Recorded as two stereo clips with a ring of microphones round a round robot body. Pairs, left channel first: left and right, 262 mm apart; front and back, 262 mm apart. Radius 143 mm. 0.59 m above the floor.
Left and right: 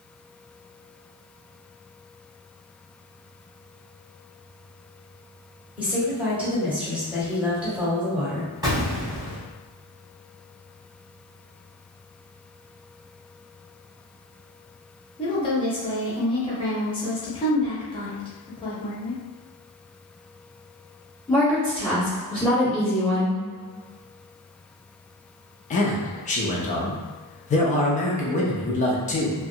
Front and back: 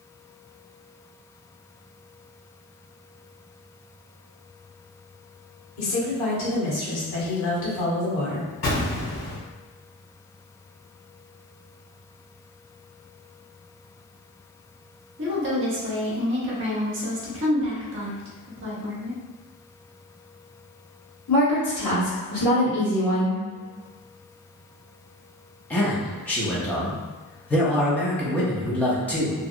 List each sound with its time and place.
5.8 s a woman speaking: 5° right, 1.7 m
8.6 s an explosion: 15° right, 1.7 m
15.2 s a woman speaking: 155° left, 0.8 m
21.3 s a woman speaking: 15° left, 1.5 m
25.7 s a man speaking: 80° left, 0.7 m